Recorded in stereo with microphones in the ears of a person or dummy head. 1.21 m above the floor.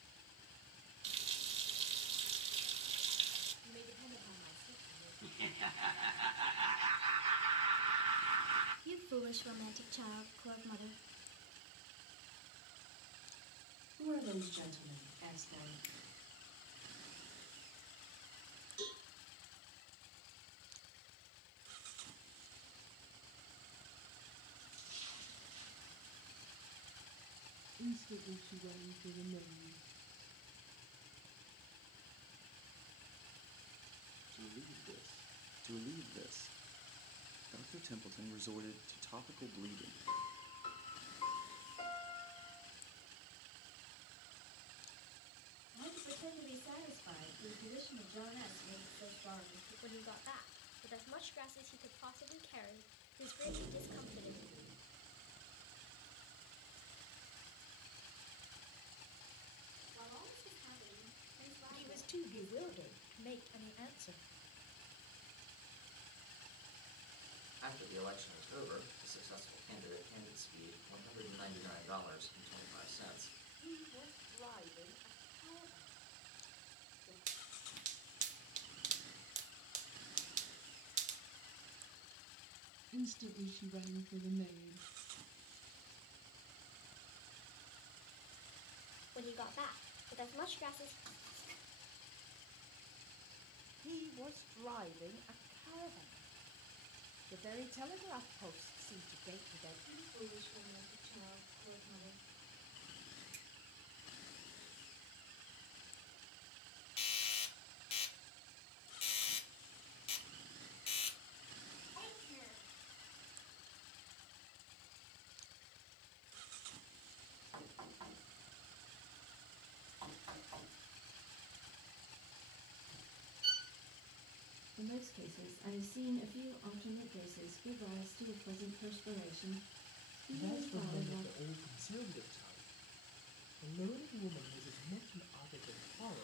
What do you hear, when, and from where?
1.0 s a running tap: 35° right (ahead or behind), 0.7 m
3.6 s a woman speaking: 55° right (ahead or behind), 4 m
5.2 s laughter: 35° right (ahead or behind), 0.8 m
8.8 s a woman speaking: 75° right (ahead or behind), 1.0 m
14.0 s a woman speaking: 70° right (ahead or behind), 2.5 m
15.8 s a finger snap: 25° left (ahead or behind), 0.7 m
18.8 s a cowbell: 75° right (ahead or behind), 4 m
24.6 s a splash: 40° right (ahead or behind), 3 m
27.8 s a woman speaking: 60° right (ahead or behind), 0.9 m
34.3 s a man speaking: 30° right (ahead or behind), 1.5 m
35.6 s a man speaking: 15° right (ahead or behind), 0.6 m
40.1 s a piano: 35° left (ahead or behind), 0.8 m
45.7 s a woman speaking: 80° right, 3.5 m
49.8 s a woman speaking: 60° left (ahead or behind), 0.7 m
53.4 s a splash: 60° right (ahead or behind), 3 m
59.9 s a woman speaking: 30° right (ahead or behind), 3 m
61.7 s a woman speaking: 45° left (ahead or behind), 0.8 m
67.6 s a man speaking: 85° right, 4 m
73.6 s a woman speaking: 15° left (ahead or behind), 1.5 m
77.3 s a pop: 35° right (ahead or behind), 0.6 m
82.9 s a woman speaking: 65° right (ahead or behind), 1.2 m
89.2 s a woman speaking: 40° left (ahead or behind), 0.9 m
91.0 s writing: 50° right (ahead or behind), 3.5 m
93.8 s a woman speaking: 15° right (ahead or behind), 0.9 m
99.8 s a woman speaking: 50° right (ahead or behind), 4 m
103.3 s a finger snap: 65° right (ahead or behind), 3 m
107.0 s a doorbell: 30° left (ahead or behind), 0.5 m
112.0 s a child speaking: 25° left (ahead or behind), 2 m
117.5 s knocking: 30° right (ahead or behind), 3 m
123.4 s a violin: 50° right (ahead or behind), 4 m
124.8 s a woman speaking: 55° right (ahead or behind), 1.4 m
130.3 s a woman speaking: 45° left (ahead or behind), 0.9 m